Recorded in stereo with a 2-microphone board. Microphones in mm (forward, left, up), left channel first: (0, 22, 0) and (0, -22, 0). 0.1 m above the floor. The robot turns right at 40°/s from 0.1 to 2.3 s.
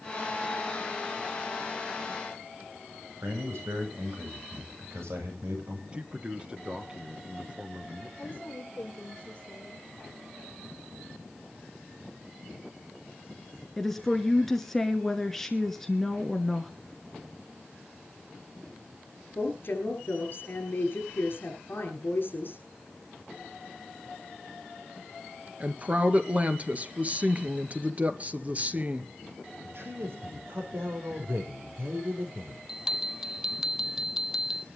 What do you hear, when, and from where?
3.2 s a man speaking: 75° right (ahead or behind), 8 m
5.9 s a man speaking: 25° right (ahead or behind), 1.3 m
8.2 s a woman speaking: 30° left (ahead or behind), 6 m
13.8 s a woman speaking: 5° left (ahead or behind), 1.2 m
19.4 s a woman speaking: 50° left (ahead or behind), 7.5 m
25.6 s a woman speaking: 35° right (ahead or behind), 1.6 m
29.6 s a man speaking: 65° right (ahead or behind), 3.5 m
32.7 s a bell: 10° right (ahead or behind), 1.0 m